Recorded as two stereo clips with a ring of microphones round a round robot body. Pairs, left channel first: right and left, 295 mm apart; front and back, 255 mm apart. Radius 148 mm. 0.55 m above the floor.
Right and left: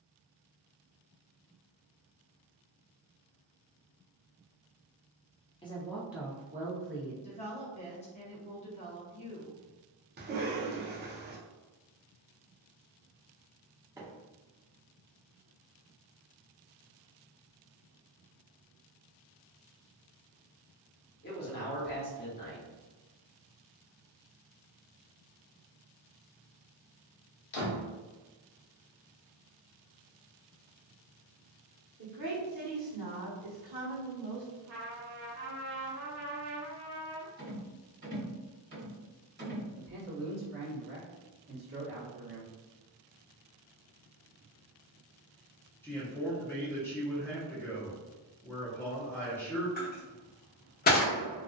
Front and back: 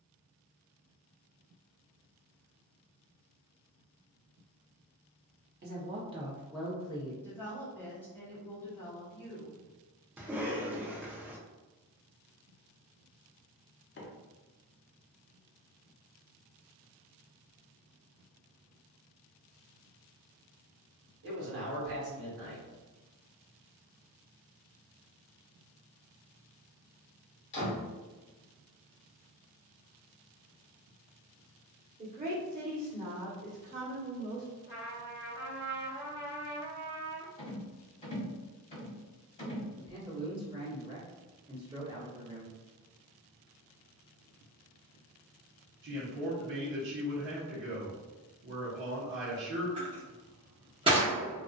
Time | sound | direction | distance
5.6 | a woman speaking | 155° right | 0.8 m
7.2 | a woman speaking | 70° right | 0.7 m
10.2 | a cough | 100° left | 0.7 m
14.0 | a microwave | 10° left | 0.6 m
21.2 | a man speaking | 145° right | 1.2 m
27.5 | a door slam | 50° right | 0.8 m
32.0 | a woman speaking | 135° left | 1.7 m
34.6 | a trumpet | 50° left | 1.1 m
37.4 | a rattle | 50° left | 1.6 m
39.8 | a man speaking | 120° left | 1.4 m
45.8 | a man speaking | 170° right | 0.8 m
49.8 | crushing | 125° right | 1.0 m